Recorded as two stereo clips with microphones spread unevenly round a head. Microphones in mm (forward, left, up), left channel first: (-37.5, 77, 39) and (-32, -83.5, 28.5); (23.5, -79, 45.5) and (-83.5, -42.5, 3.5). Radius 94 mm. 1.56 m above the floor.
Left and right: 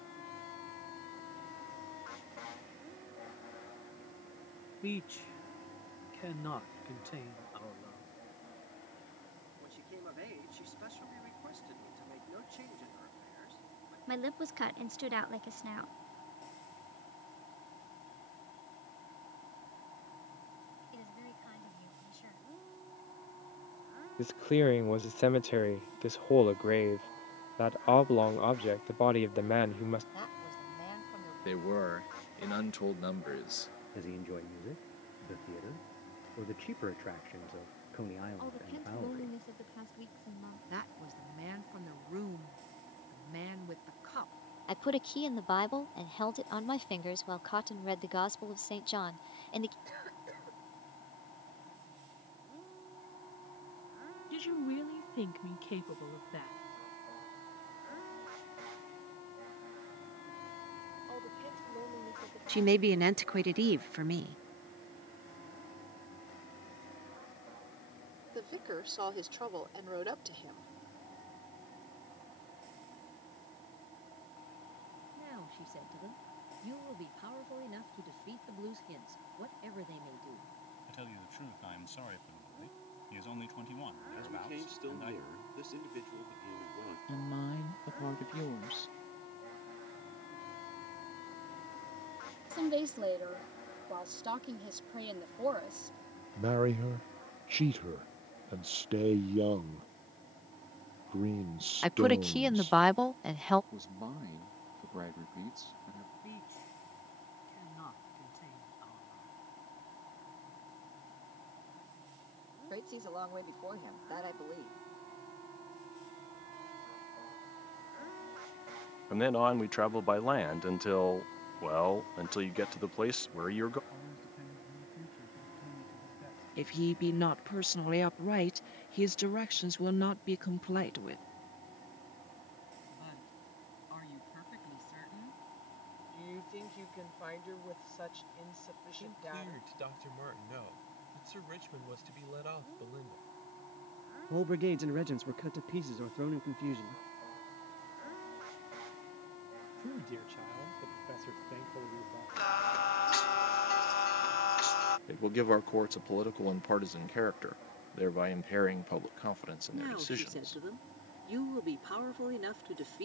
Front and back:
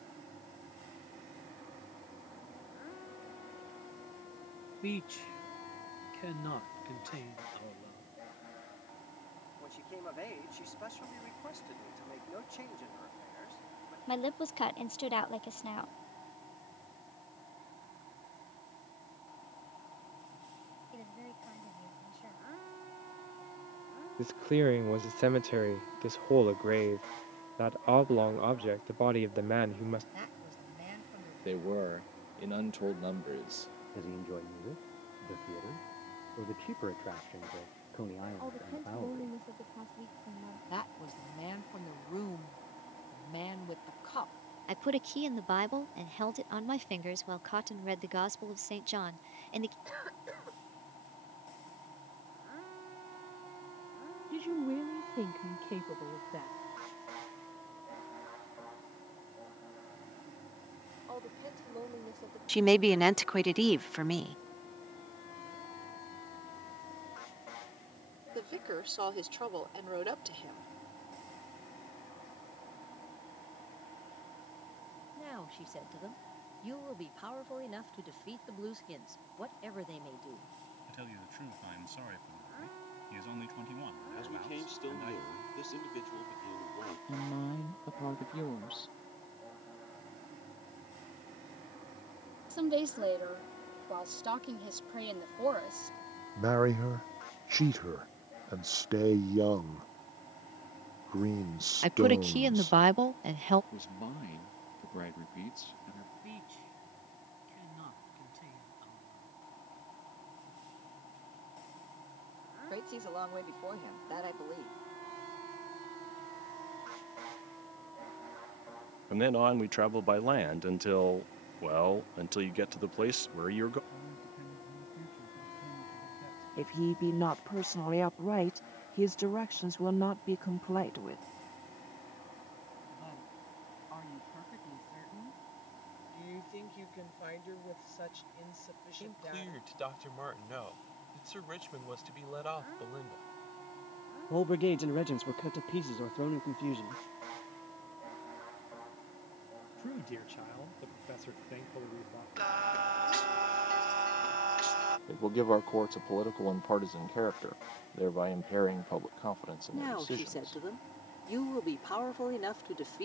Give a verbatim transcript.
Each cannot contain our love. When she came of age, she specially requested me to make no change in her affairs. My lip was cut and stood out like a snout. It is very kind of you, I'm sure. This clearing was a cemetery, this hole a grave. That oblong object, the body of the man who must... That was the man from the... They were, in untold numbers. Does he enjoy music, the theater, or the cheaper attractions of Coney Island oh, the and Bowery? Loneliness of the past weeks and months. That was the man from the room, the man with the cup. I put a key in the Bible and held it on my fingers while Cotton read the Gospel of Saint John, and the... Did you really think me capable of that? All the pent loneliness of the... She may be an antiquated Eve for me. The vicar saw his trouble and rode up to him. Now, she said to them, you will be powerful enough to defeat the Blueskins, whatever they may do. To tell you the truth, I am sorry for Murray. He is only twenty-one. As we came still nearer, I... this individual began to wait. And mine a part of yours. Some days later, while stalking his prey in the forest... Marry her, cheat her, and stay young. Green stones. I put a key in the Bible and help... was mine, the bride repeats. And her beach cannot contain our love. Freight sees a long way before him, that I believe. From then on, we traveled by land until, well, until you get to the place where you're going. If he be not personally upright, his directions will not be complied with. But are you perfectly certain? You think you can find her with such insufficient data? It seemed clear to Doctor Martin, no, that Sir Richmond was to be let off Belinda. Whole brigades and regiments were cut to pieces or thrown in confusion. True, dear child, the professor thankfully replied. It will give our courts a political and partisan character, thereby impairing public confidence in their decisions. Now, she said to them, you will be powerful enough to defeat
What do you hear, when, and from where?
4.8 s a man speaking: 15° left
9.6 s a man speaking: 80° right
14.1 s a woman speaking: 60° right
20.9 s a woman speaking: 65° left
24.2 s a man speaking: 140° left
30.1 s a woman speaking: 155° left
31.4 s a man speaking: 105° left
33.9 s a man speaking: 40° left
38.4 s a woman speaking: 85° left
40.7 s a woman speaking: 65° right
44.7 s a woman speaking: 155° left
49.9 s a cough: 115° right
54.3 s a woman speaking: 80° left
61.1 s a woman speaking: 140° right
62.5 s a woman speaking: 110° right
68.3 s a woman speaking: 150° right
75.2 s a woman speaking: 110° right
80.9 s a man speaking: 140° left
84.2 s a man speaking: 50° right
87.1 s a woman speaking: 40° left
92.5 s a woman speaking: 150° right
96.4 s a man speaking: 130° right
101.8 s a woman speaking: 175° right
103.7 s a man speaking: 15° right
106.2 s a man speaking: 165° left
112.7 s a woman speaking: 150° right
119.1 s a man speaking: 175° left
123.9 s a man speaking: 5° left
126.6 s a woman speaking: 50° left
132.9 s a woman speaking: 60° left
136.1 s a woman speaking: 5° left
139.0 s a man speaking: 110° right
144.3 s a man speaking: 60° right
149.8 s a man speaking: 35° right
152.4 s singing: 110° left
155.1 s a man speaking: 45° left
159.7 s a woman speaking: 75° right